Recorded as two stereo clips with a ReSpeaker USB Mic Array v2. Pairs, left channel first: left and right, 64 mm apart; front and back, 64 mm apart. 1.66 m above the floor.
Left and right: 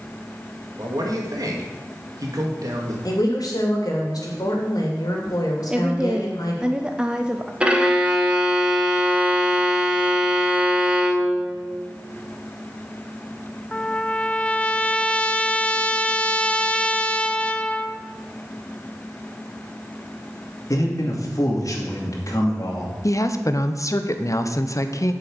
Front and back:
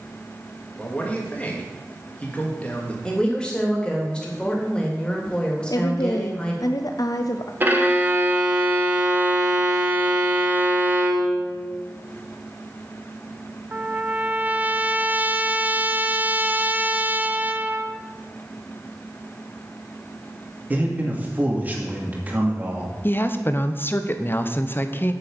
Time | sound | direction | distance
0.8 | a man speaking | 65° right | 2.5 m
3.0 | a woman speaking | 75° left | 3 m
5.7 | a woman speaking | 15° right | 0.6 m
7.6 | a violin | 150° right | 1.6 m
13.7 | a trumpet | 145° left | 0.6 m
20.7 | a man speaking | 120° left | 2.5 m
23.0 | a woman speaking | 55° left | 0.9 m